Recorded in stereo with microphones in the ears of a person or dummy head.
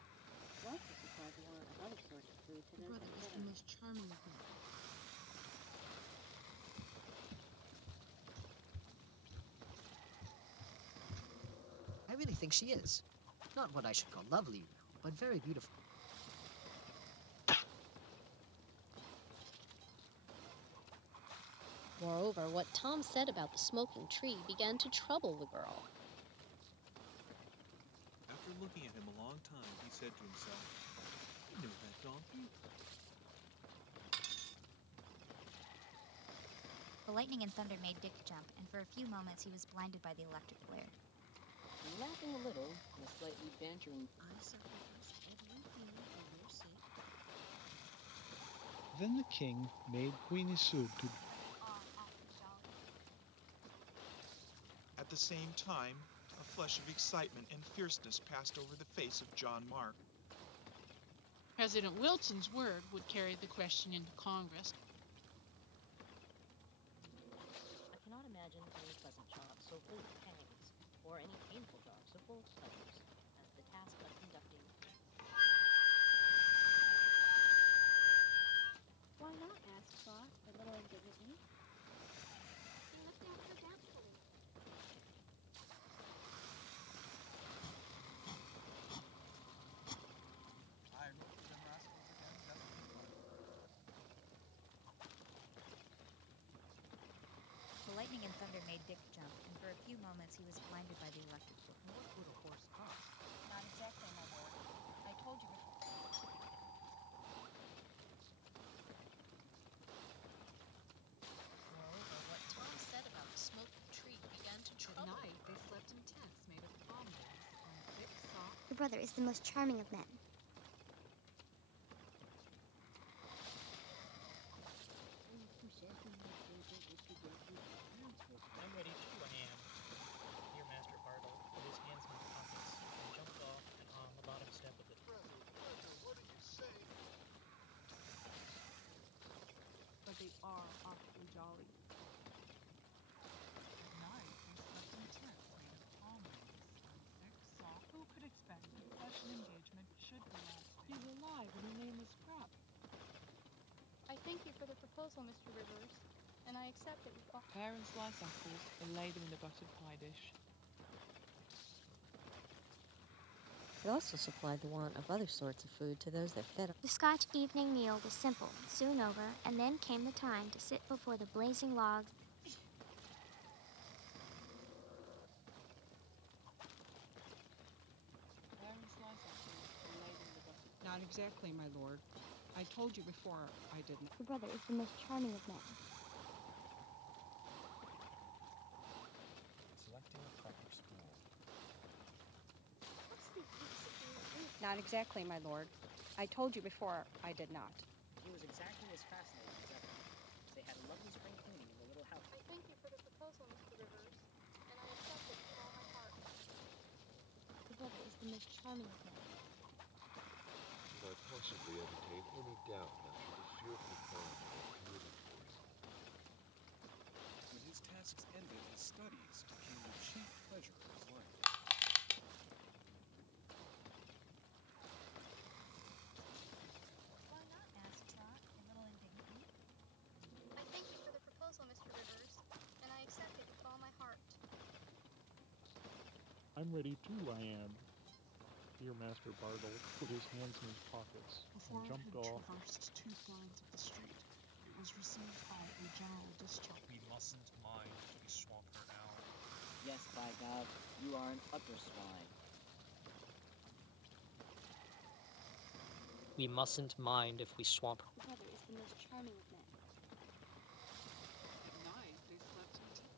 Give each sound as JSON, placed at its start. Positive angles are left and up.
{"t": 0.6, "sound": "a woman speaking", "side_deg": -10}
{"t": 2.8, "sound": "a woman speaking", "side_deg": -70}
{"t": 6.8, "sound": "a cupboard door", "side_deg": -85}
{"t": 12.1, "sound": "a man speaking", "side_deg": -80}
{"t": 17.5, "sound": "a gunshot", "side_deg": 15}
{"t": 22.0, "sound": "a woman speaking", "side_deg": -25}
{"t": 28.3, "sound": "a man speaking", "side_deg": 45}
{"t": 34.1, "sound": "cutlery clinking", "side_deg": -60}
{"t": 37.1, "sound": "a woman speaking", "side_deg": -75}
{"t": 41.8, "sound": "a woman speaking", "side_deg": 20}
{"t": 44.2, "sound": "a woman speaking", "side_deg": -85}
{"t": 48.9, "sound": "a man speaking", "side_deg": 40}
{"t": 51.3, "sound": "a woman speaking", "side_deg": -70}
{"t": 55.0, "sound": "a man speaking", "side_deg": 80}
{"t": 61.6, "sound": "a woman speaking", "side_deg": 80}
{"t": 67.9, "sound": "a woman speaking", "side_deg": 20}
{"t": 74.8, "sound": "a flute", "side_deg": 35}
{"t": 79.2, "sound": "a woman speaking", "side_deg": 15}
{"t": 82.9, "sound": "a woman speaking", "side_deg": -80}
{"t": 87.5, "sound": "chopping", "side_deg": 20}
{"t": 90.9, "sound": "a man speaking", "side_deg": 60}
{"t": 97.9, "sound": "a woman speaking", "side_deg": 50}
{"t": 101.8, "sound": "a man speaking", "side_deg": -85}
{"t": 103.5, "sound": "a woman speaking", "side_deg": 20}
{"t": 105.8, "sound": "a doorbell", "side_deg": 55}
{"t": 111.7, "sound": "a woman speaking", "side_deg": 85}
{"t": 114.9, "sound": "a woman speaking", "side_deg": 75}
{"t": 118.7, "sound": "a woman speaking", "side_deg": -50}
{"t": 125.3, "sound": "a man speaking", "side_deg": -55}
{"t": 128.6, "sound": "a man speaking", "side_deg": 45}
{"t": 135.1, "sound": "a man speaking", "side_deg": 90}
{"t": 140.1, "sound": "a woman speaking", "side_deg": 85}
{"t": 143.8, "sound": "a woman speaking", "side_deg": -65}
{"t": 147.9, "sound": "a woman speaking", "side_deg": 10}
{"t": 150.9, "sound": "a woman speaking", "side_deg": -30}
{"t": 154.1, "sound": "a woman speaking", "side_deg": 20}
{"t": 157.5, "sound": "a woman speaking", "side_deg": 5}
{"t": 163.8, "sound": "a woman speaking", "side_deg": -20}
{"t": 166.8, "sound": "a woman speaking", "side_deg": -60}
{"t": 172.2, "sound": "a sneeze", "side_deg": -50}
{"t": 178.6, "sound": "a woman speaking", "side_deg": -25}
{"t": 180.8, "sound": "a woman speaking", "side_deg": -75}
{"t": 184.2, "sound": "a woman speaking", "side_deg": 10}
{"t": 189.8, "sound": "a man speaking", "side_deg": 15}
{"t": 193.1, "sound": "a woman speaking", "side_deg": -40}
{"t": 194.6, "sound": "a woman speaking", "side_deg": -15}
{"t": 198.2, "sound": "a man speaking", "side_deg": 40}
{"t": 202.3, "sound": "a woman speaking", "side_deg": -20}
{"t": 207.7, "sound": "a woman speaking", "side_deg": -25}
{"t": 210.9, "sound": "a man speaking", "side_deg": -10}
{"t": 217.5, "sound": "a man speaking", "side_deg": -45}
{"t": 221.4, "sound": "crushing", "side_deg": 10}
{"t": 227.3, "sound": "a woman speaking", "side_deg": -60}
{"t": 230.6, "sound": "a woman speaking", "side_deg": -65}
{"t": 236.6, "sound": "a man speaking", "side_deg": -30}
{"t": 241.5, "sound": "a woman speaking", "side_deg": -60}
{"t": 246.9, "sound": "a man speaking", "side_deg": -60}
{"t": 249.8, "sound": "a man speaking", "side_deg": 25}
{"t": 256.4, "sound": "a man speaking", "side_deg": 20}
{"t": 258.2, "sound": "a woman speaking", "side_deg": 30}
{"t": 261.6, "sound": "a woman speaking", "side_deg": -75}